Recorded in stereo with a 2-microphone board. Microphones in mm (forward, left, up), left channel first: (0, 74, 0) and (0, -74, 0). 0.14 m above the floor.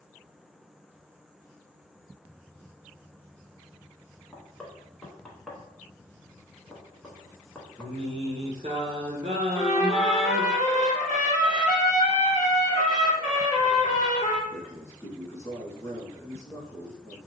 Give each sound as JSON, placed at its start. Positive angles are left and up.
{"t": 4.3, "sound": "knocking", "side_deg": 5, "distance_m": 0.7}
{"t": 7.8, "sound": "singing", "side_deg": -50, "distance_m": 0.8}
{"t": 9.6, "sound": "a trumpet", "side_deg": 70, "distance_m": 0.8}
{"t": 14.5, "sound": "a man speaking", "side_deg": 20, "distance_m": 1.1}